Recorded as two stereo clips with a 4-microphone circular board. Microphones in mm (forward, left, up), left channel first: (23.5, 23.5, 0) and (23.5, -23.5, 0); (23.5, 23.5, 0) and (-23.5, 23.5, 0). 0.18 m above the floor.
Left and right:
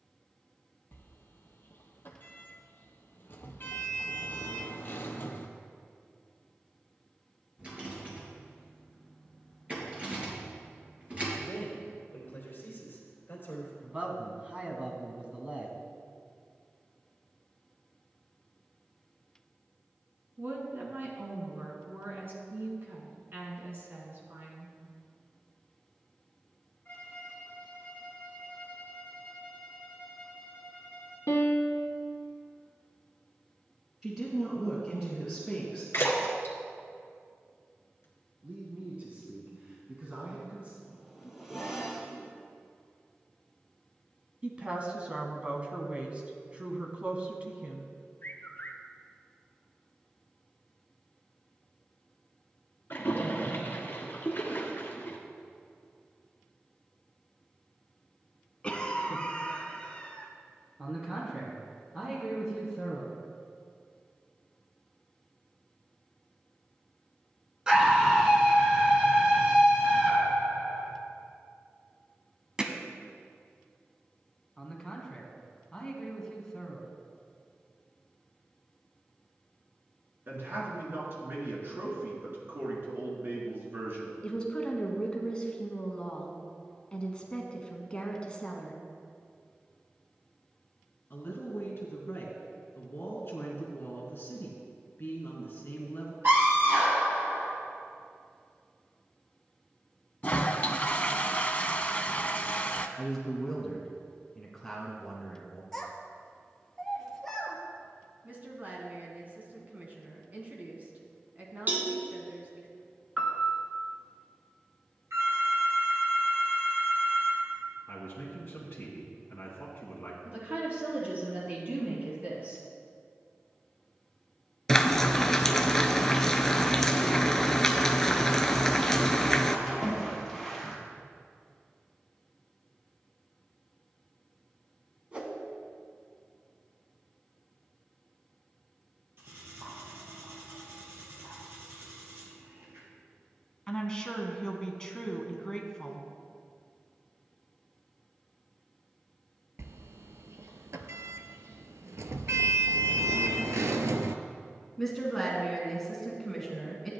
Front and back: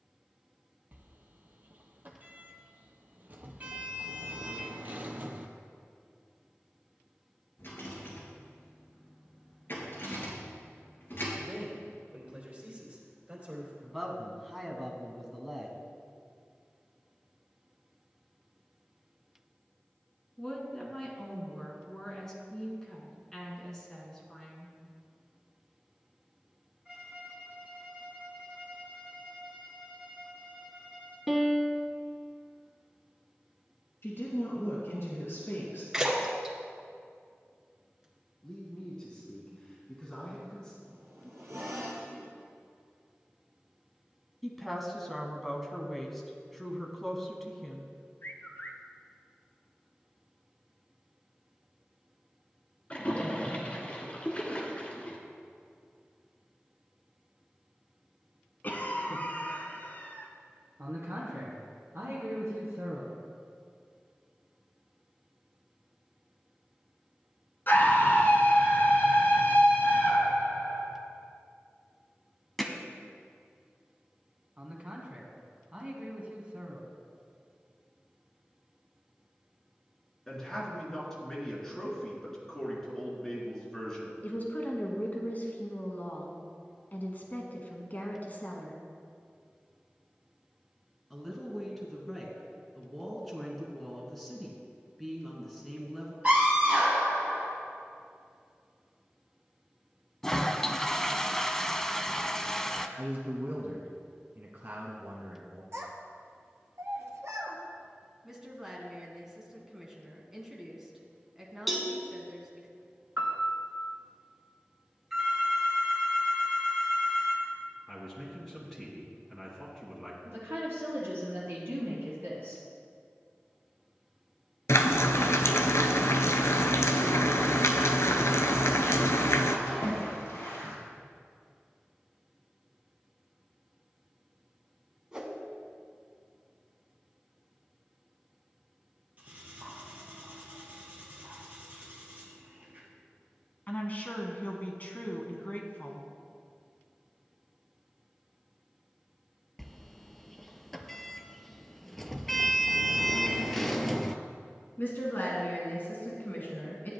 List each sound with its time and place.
0.9 s a sliding door: 130° left, 0.9 m
7.6 s a rattle: 35° right, 3 m
11.4 s a man speaking: 120° left, 2.5 m
13.8 s a man speaking: 100° right, 1.1 m
20.4 s a woman speaking: 75° right, 2 m
26.9 s a violin: 110° left, 2.0 m
31.3 s a piano: 90° left, 0.9 m
34.0 s a woman speaking: 15° right, 2 m
35.9 s a splash: 105° left, 1.9 m
38.4 s a man speaking: 60° right, 1.7 m
40.8 s a zipper: 175° right, 2.5 m
44.4 s a woman speaking: 85° right, 1.1 m
48.2 s a bird: 40° left, 0.8 m
52.9 s a splash: 60° left, 1.4 m
58.6 s a cough: 30° left, 1.4 m
60.8 s a man speaking: 150° right, 2 m
67.7 s a scream: 25° right, 2.0 m
72.6 s hammering: 80° right, 0.8 m
74.6 s a man speaking: 155° left, 1.6 m
80.3 s a man speaking: 75° right, 2.5 m
84.2 s a woman speaking: 30° left, 1.3 m
91.1 s a woman speaking: 90° left, 2 m
96.2 s a scream: 120° right, 3.5 m
100.2 s a toilet flushing: 70° left, 0.5 m
103.0 s a man speaking: 175° left, 1.3 m
105.7 s a child speaking: 170° left, 1.9 m
108.2 s a woman speaking: 105° right, 1.5 m
111.7 s a cowbell: 90° right, 1.4 m
113.2 s a piano: 175° right, 1.6 m
115.1 s a phone ringing: 95° right, 3.5 m
117.9 s a man speaking: 95° left, 1.6 m
120.2 s a woman speaking: 145° right, 3.5 m
124.7 s frying: 10° left, 0.7 m
129.7 s a splash: 10° right, 2.5 m
135.1 s a whoosh: 125° right, 1.2 m
139.2 s cutlery clinking: 125° right, 2.5 m
143.7 s a woman speaking: 20° left, 1.2 m
149.6 s a sliding door: 85° right, 0.5 m
154.8 s a woman speaking: 5° left, 1.8 m